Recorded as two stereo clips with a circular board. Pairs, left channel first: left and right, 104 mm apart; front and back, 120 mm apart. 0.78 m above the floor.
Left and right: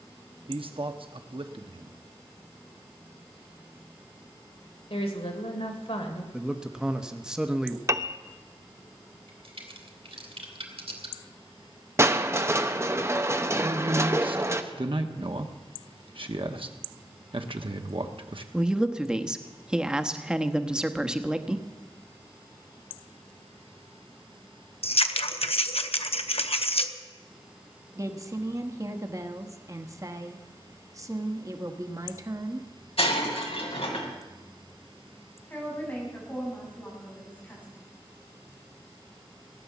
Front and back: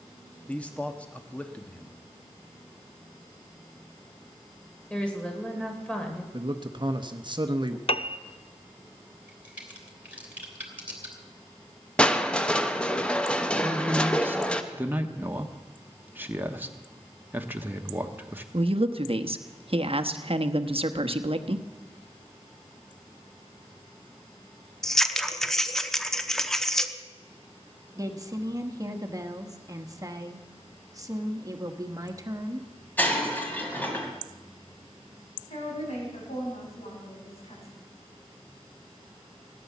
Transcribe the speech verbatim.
These thoughts uplifted him. There is little enough fun. They looked upon us, and suddenly... Good night, Noah, she asked, after they had walked a few... Will you look through these? He asked, handing them to Sir Percy Blakeney. Did Simeon hear the bells and say, soon it will be my turn? Harold remained for four months longer with his cousin.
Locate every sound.
0.5 s a man speaking: 80° right, 0.9 m
4.9 s a woman speaking: 80° left, 3 m
6.3 s a man speaking: 170° right, 0.8 m
7.9 s a piano: 30° right, 0.6 m
9.3 s a crack: 105° right, 3 m
12.0 s crushing: 70° right, 0.8 m
13.6 s a man speaking: 110° right, 1.1 m
18.5 s a woman speaking: 170° right, 0.9 m
24.8 s scissors: 85° left, 0.8 m
27.9 s a woman speaking: 135° right, 1.3 m
33.0 s breaking glass: 75° left, 2.5 m
35.5 s a woman speaking: 20° left, 6.5 m